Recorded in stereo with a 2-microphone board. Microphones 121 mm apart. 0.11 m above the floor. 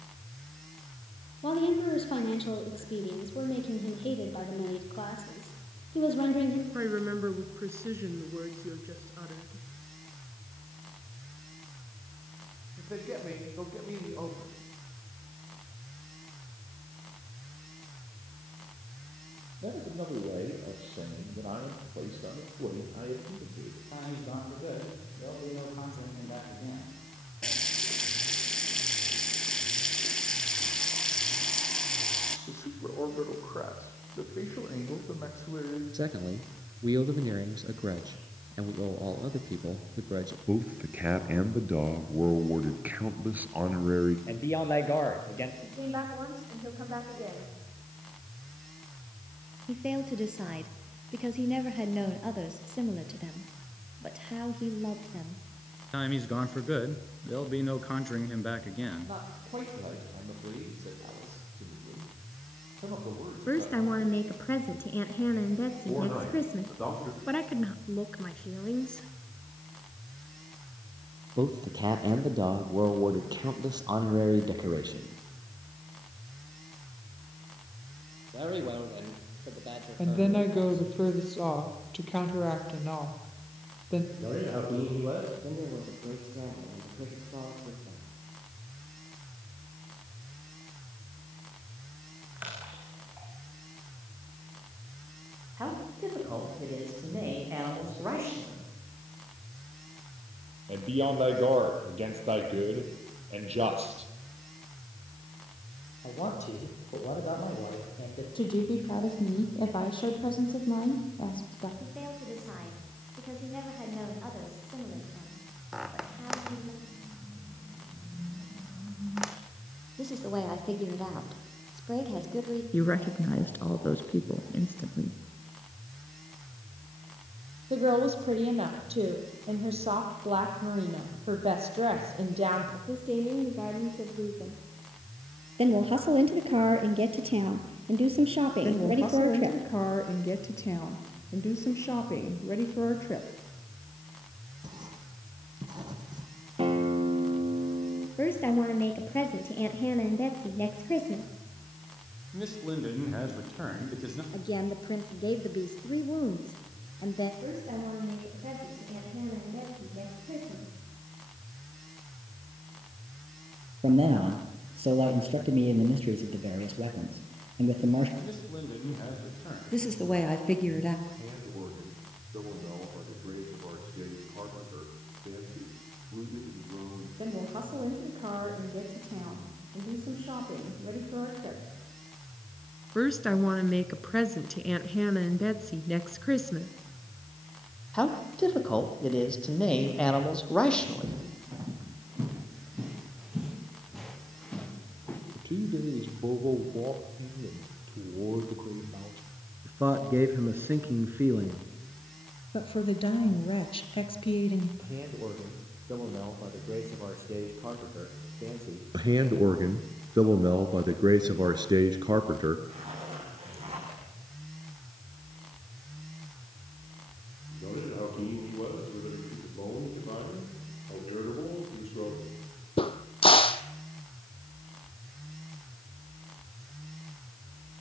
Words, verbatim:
While the emperor's financial expedients were making him hated by the many classes, he was rendering him. I remember with precision the words you have just uttered. If they get me, they'll get me in the open. That is another way of saying that I am placed on the footing I have indicated. Time is gone for good. There'll be no conjuring him back again. The supraorbital crest, the facial angle, the maxillary. Secondly, we owe the Veneerings a grudge, and we owe all other people the grudge. Both the cat and the dog were awarded countless honorary. And be on thy guard against. He came back once, and he'll come back again. He failed to decide, because he never had known others similar to them. But how he loved them. Time he's gone for good, there'll be no conjuring him back again. Not quite right, I'm afraid, said Alice timidly. Some of the words. First, I want to make a present to Aunt Hannah and Betsy Four next nights. Christmas. But I could not look my feelings. Both the cat and the dog were awarded countless honorary decorations. Very well, then, said the badger. And then I go the furthest off to counteract a knock. Then, knowing how clean he was, then there was a great scramble, and the precious frog was found. How difficult it is to name animals rationally. And be on thy guard against thy good and just. I want to, but what about my wife and the... Should you be proud of me if I showed presence of mind? asked Duck. He failed to decide, because he never had known others similar to him. But how he loved them. This is the way I figured it out. Sprague has good reason. You recognized all those people instantly. The girl was pretty enough, too, in her soft black merino, her best dress, and down sustaining the guidance of reason. Then we'll hustle into the car and get to town and do some shopping. Then we'll ready hustle for our into trip. the car and get to town and do some shopping, ready for our trip. First, I want to make a present to Aunt Hannah and Betsy next Christmas. Miss Linden has returned. It is not. Again, the prince gave the beast three wounds. And then, first, I want to make a present to Aunt Hannah and Betsy next Christmas. From then on, Solite instructed me in the mysteries of the various weapons, and with the martial. Miss Linden has returned. This is the way I figure it out. And organ, so will know are the graves of our steady carpenter, fancy, rooted and grown. Then we'll hustle into the car and get to town, and do some shopping, ready for our trip. First, I want to make a present to Aunt Hannah and Betsy next Christmas. How difficult it is to name animals rationally. Two days Bobo walked in toward the great mountain. The thought gave him a sinking feeling. But for the dying wretch expiating... Hand organ, Philomel by the grace of our stage carpenter, fancy. Hand organ, Philomel by the grace of our stage carpenter. Notice how keen he was with every piece of bone divided? How irritable he struggled.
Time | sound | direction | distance
1.4 | a woman speaking | 50° left (ahead or behind) | 4.5 m
6.7 | a woman speaking | 20° right (ahead or behind) | 1.7 m
12.8 | a man speaking | 10° right (ahead or behind) | 6 m
19.6 | a man speaking | 65° right (ahead or behind) | 3 m
23.9 | a man speaking | 60° left (ahead or behind) | 8 m
27.4 | a running tap | 5° left (ahead or behind) | 1.6 m
32.5 | a man speaking | 20° left (ahead or behind) | 4 m
35.9 | a man speaking | 35° right (ahead or behind) | 1.7 m
40.5 | a man speaking | 15° right (ahead or behind) | 1.5 m
44.3 | a man speaking | 20° left (ahead or behind) | 2.5 m
45.6 | a woman speaking | 30° right (ahead or behind) | 7 m
49.7 | a woman speaking | 5° right (ahead or behind) | 2 m
55.9 | a man speaking | centre (ahead or behind) | 1.2 m
59.1 | a man speaking | 60° right (ahead or behind) | 5.5 m
63.5 | a woman speaking | 20° left (ahead or behind) | 1.5 m
65.9 | a man speaking | centre (ahead or behind) | 5.5 m
67.3 | a woman speaking | 10° left (ahead or behind) | 1.2 m
71.4 | a man speaking | 35° right (ahead or behind) | 2.5 m
78.3 | a man speaking | 40° right (ahead or behind) | 3 m
80.0 | a woman speaking | centre (ahead or behind) | 2.5 m
84.1 | a man speaking | 20° right (ahead or behind) | 5.5 m
85.4 | a man speaking | 40° right (ahead or behind) | 4.5 m
92.4 | a splash | 15° right (ahead or behind) | 9.5 m
95.6 | a man speaking | 20° right (ahead or behind) | 9.5 m
100.7 | a man speaking | 60° right (ahead or behind) | 3.5 m
106.0 | a man speaking | 70° left (ahead or behind) | 6 m
108.3 | a woman speaking | 45° left (ahead or behind) | 4 m
111.8 | a woman speaking | centre (ahead or behind) | 9 m
115.7 | a squeak | centre (ahead or behind) | 1.1 m
120.0 | a woman speaking | 5° right (ahead or behind) | 4 m
122.7 | a woman speaking | 15° left (ahead or behind) | 1.4 m
127.7 | a woman speaking | 55° right (ahead or behind) | 4 m
132.9 | a woman speaking | 10° right (ahead or behind) | 3.5 m
135.6 | a woman speaking | 55° right (ahead or behind) | 2.5 m
138.6 | a woman speaking | 20° left (ahead or behind) | 2.5 m
144.6 | writing | 35° right (ahead or behind) | 3 m
146.6 | a guitar | 50° right (ahead or behind) | 2.5 m
148.2 | a woman speaking | 15° left (ahead or behind) | 2 m
152.3 | a man speaking | 5° right (ahead or behind) | 5 m
154.3 | a woman speaking | 35° left (ahead or behind) | 1.8 m
157.4 | a woman speaking | 75° right (ahead or behind) | 6 m
163.8 | a man speaking | 55° right (ahead or behind) | 2 m
168.2 | a man speaking | 35° left (ahead or behind) | 6.5 m
169.7 | a woman speaking | 10° left (ahead or behind) | 3 m
171.1 | a man speaking | 40° right (ahead or behind) | 8 m
177.2 | a woman speaking | 40° right (ahead or behind) | 7 m
182.9 | a woman speaking | centre (ahead or behind) | 1.1 m
187.9 | a man speaking | 5° left (ahead or behind) | 3.5 m
191.0 | footsteps | 35° right (ahead or behind) | 3.5 m
195.3 | a man speaking | 35° right (ahead or behind) | 3 m
199.7 | a man speaking | 20° right (ahead or behind) | 1.7 m
202.5 | a woman speaking | 50° left (ahead or behind) | 2 m
204.8 | a man speaking | 20° right (ahead or behind) | 4 m
208.9 | a man speaking | 40° right (ahead or behind) | 1.3 m
212.7 | a zipper | 55° right (ahead or behind) | 6.5 m
217.5 | a man speaking | 60° left (ahead or behind) | 7.5 m
222.8 | a crack | 50° left (ahead or behind) | 0.8 m